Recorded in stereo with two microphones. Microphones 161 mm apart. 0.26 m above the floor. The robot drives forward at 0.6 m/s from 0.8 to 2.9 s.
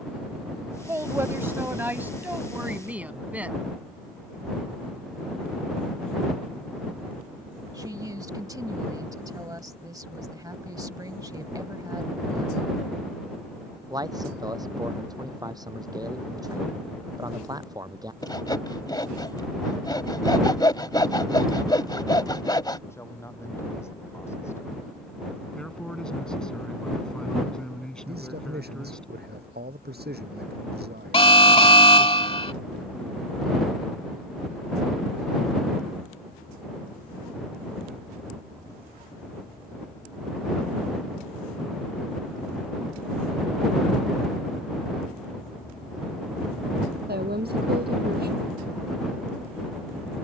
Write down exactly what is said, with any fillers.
Cold weather, snow and ice don't worry me a bit. She used continually to tell us this was the happiest spring she had ever had in her life. Blythe C. Phyllis bore him twenty-five summers gaily from the train, but on the platform again Joe was not very pleased with the process. Therefore, it is necessary by the final examination These of their definitions would have all the precision that could be desired. Whimsical diversion.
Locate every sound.
0.9 s a woman speaking: 15° right (ahead or behind); by 3.6 s 10° right (ahead or behind)
7.7 s a woman speaking: 25° right (ahead or behind)
13.9 s a man speaking: 25° right (ahead or behind)
18.2 s sawing: 25° left (ahead or behind)
22.9 s a man speaking: 15° left (ahead or behind)
25.6 s a man speaking: 5° left (ahead or behind)
28.1 s a man speaking: 80° right
31.1 s an alarm: 35° left (ahead or behind)
47.1 s a woman speaking: 80° right